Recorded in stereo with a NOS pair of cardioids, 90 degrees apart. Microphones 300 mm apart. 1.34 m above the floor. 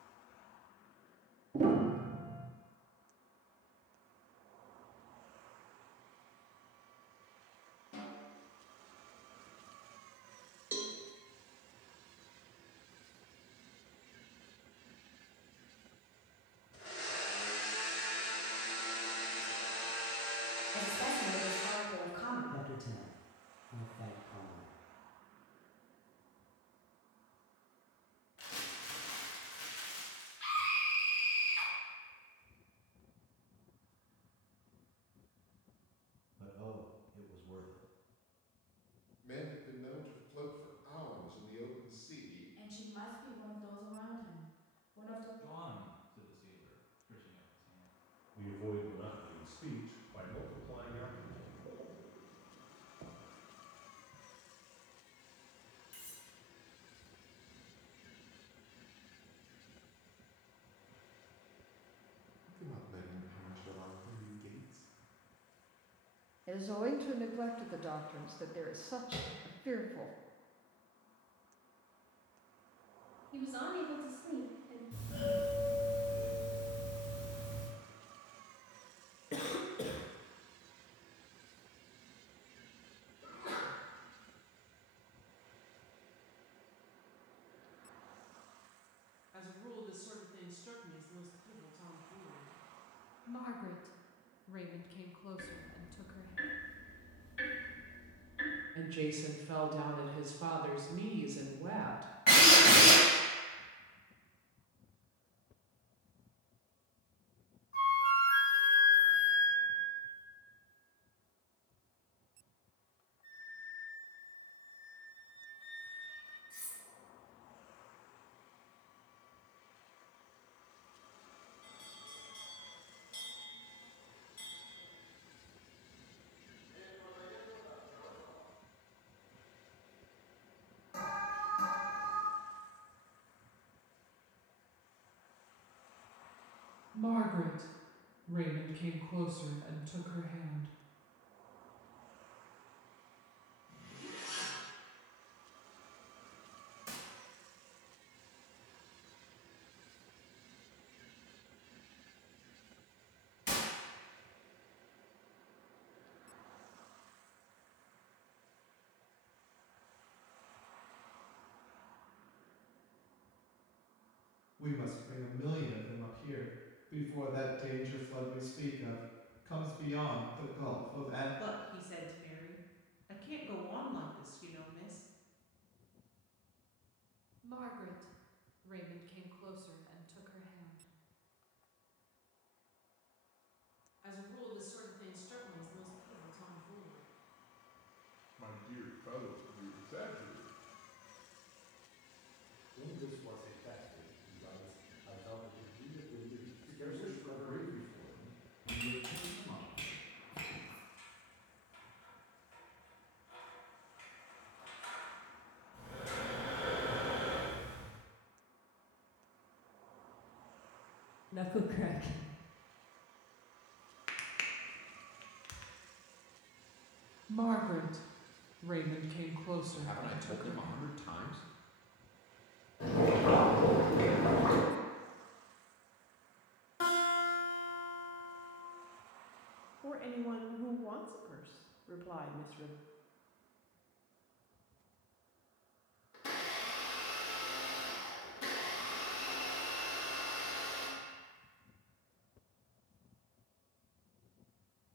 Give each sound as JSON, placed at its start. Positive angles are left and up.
{"t": 1.5, "sound": "a piano", "azimuth_deg": -25, "distance_m": 0.6}
{"t": 7.9, "sound": "a snare drum", "azimuth_deg": 60, "distance_m": 1.2}
{"t": 10.7, "sound": "a cowbell", "azimuth_deg": -5, "distance_m": 0.5}
{"t": 16.7, "sound": "a blender", "azimuth_deg": 45, "distance_m": 1.1}
{"t": 20.7, "sound": "a woman speaking", "azimuth_deg": 30, "distance_m": 1.5}
{"t": 22.5, "sound": "a man speaking", "azimuth_deg": 30, "distance_m": 1.7}
{"t": 28.4, "sound": "crumpling", "azimuth_deg": 50, "distance_m": 0.8}
{"t": 30.4, "sound": "a scream", "azimuth_deg": 40, "distance_m": 1.2}
{"t": 36.4, "sound": "a man speaking", "azimuth_deg": -55, "distance_m": 1.1}
{"t": 39.2, "sound": "a man speaking", "azimuth_deg": 45, "distance_m": 1.2}
{"t": 42.6, "sound": "a woman speaking", "azimuth_deg": 45, "distance_m": 1.5}
{"t": 45.4, "sound": "a man speaking", "azimuth_deg": 30, "distance_m": 1.6}
{"t": 48.4, "sound": "a man speaking", "azimuth_deg": 20, "distance_m": 1.2}
{"t": 50.1, "sound": "a splash", "azimuth_deg": -50, "distance_m": 0.6}
{"t": 55.9, "sound": "cutlery clinking", "azimuth_deg": 55, "distance_m": 1.2}
{"t": 62.5, "sound": "a man speaking", "azimuth_deg": -10, "distance_m": 0.8}
{"t": 66.5, "sound": "a woman speaking", "azimuth_deg": -5, "distance_m": 0.5}
{"t": 69.1, "sound": "tapping", "azimuth_deg": 60, "distance_m": 1.1}
{"t": 73.3, "sound": "a woman speaking", "azimuth_deg": -30, "distance_m": 0.9}
{"t": 74.9, "sound": "a doorbell", "azimuth_deg": 35, "distance_m": 1.6}
{"t": 79.3, "sound": "a cough", "azimuth_deg": 25, "distance_m": 0.5}
{"t": 83.2, "sound": "a sneeze", "azimuth_deg": 55, "distance_m": 1.3}
{"t": 89.3, "sound": "a woman speaking", "azimuth_deg": 5, "distance_m": 0.6}
{"t": 93.3, "sound": "a woman speaking", "azimuth_deg": 55, "distance_m": 0.6}
{"t": 95.4, "sound": "ticking", "azimuth_deg": 40, "distance_m": 0.8}
{"t": 98.8, "sound": "a woman speaking", "azimuth_deg": -45, "distance_m": 0.9}
{"t": 102.3, "sound": "a drill", "azimuth_deg": 35, "distance_m": 1.6}
{"t": 107.7, "sound": "a flute", "azimuth_deg": 30, "distance_m": 1.1}
{"t": 113.2, "sound": "a flute", "azimuth_deg": 20, "distance_m": 0.8}
{"t": 116.5, "sound": "cutlery clinking", "azimuth_deg": 30, "distance_m": 1.5}
{"t": 121.6, "sound": "a bell", "azimuth_deg": 30, "distance_m": 1.2}
{"t": 130.9, "sound": "an alarm", "azimuth_deg": 30, "distance_m": 0.8}
{"t": 136.9, "sound": "a woman speaking", "azimuth_deg": -25, "distance_m": 0.9}
{"t": 143.7, "sound": "a zipper", "azimuth_deg": 70, "distance_m": 1.3}
{"t": 146.9, "sound": "a gunshot", "azimuth_deg": -10, "distance_m": 0.9}
{"t": 153.5, "sound": "a gunshot", "azimuth_deg": 35, "distance_m": 1.7}
{"t": 164.6, "sound": "a woman speaking", "azimuth_deg": 40, "distance_m": 1.5}
{"t": 171.4, "sound": "a woman speaking", "azimuth_deg": 35, "distance_m": 1.0}
{"t": 177.4, "sound": "a woman speaking", "azimuth_deg": -55, "distance_m": 0.8}
{"t": 184.0, "sound": "a woman speaking", "azimuth_deg": 65, "distance_m": 1.1}
{"t": 188.4, "sound": "a man speaking", "azimuth_deg": 15, "distance_m": 0.6}
{"t": 192.8, "sound": "a man speaking", "azimuth_deg": 50, "distance_m": 1.3}
{"t": 196.7, "sound": "a man speaking", "azimuth_deg": 55, "distance_m": 1.5}
{"t": 198.7, "sound": "a pop", "azimuth_deg": 15, "distance_m": 0.8}
{"t": 201.0, "sound": "scissors", "azimuth_deg": 25, "distance_m": 1.3}
{"t": 205.7, "sound": "breathing", "azimuth_deg": 5, "distance_m": 1.1}
{"t": 211.3, "sound": "a crack", "azimuth_deg": 55, "distance_m": 0.5}
{"t": 217.3, "sound": "a woman speaking", "azimuth_deg": -10, "distance_m": 0.5}
{"t": 219.7, "sound": "a man speaking", "azimuth_deg": 20, "distance_m": 0.6}
{"t": 222.8, "sound": "boiling", "azimuth_deg": 50, "distance_m": 1.3}
{"t": 226.8, "sound": "a guitar", "azimuth_deg": 30, "distance_m": 1.3}
{"t": 229.8, "sound": "a woman speaking", "azimuth_deg": 5, "distance_m": 0.6}
{"t": 236.1, "sound": "a blender", "azimuth_deg": 60, "distance_m": 1.0}